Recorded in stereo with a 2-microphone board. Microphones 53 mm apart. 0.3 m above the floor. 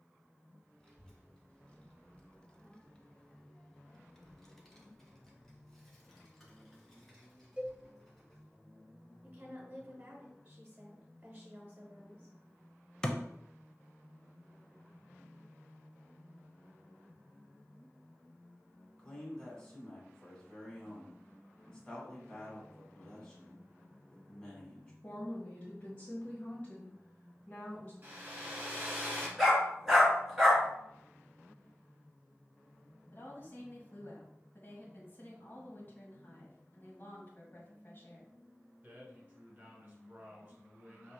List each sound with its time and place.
0.8 s a child speaking: 10° left (ahead or behind), 1.0 m; by 8.6 s 5° left (ahead or behind), 3.5 m
7.6 s a cowbell: 20° right (ahead or behind), 1.0 m
9.2 s a woman speaking: 30° right (ahead or behind), 1.1 m
13.0 s a thud: 15° left (ahead or behind), 0.5 m
19.0 s a man speaking: 10° left (ahead or behind), 2 m
25.0 s a woman speaking: 30° left (ahead or behind), 1.6 m
28.0 s a hair dryer: 35° right (ahead or behind), 1.5 m
29.4 s a dog barking: 5° right (ahead or behind), 1.9 m
33.1 s a woman speaking: 40° left (ahead or behind), 1.9 m
38.8 s a man speaking: 35° right (ahead or behind), 1.7 m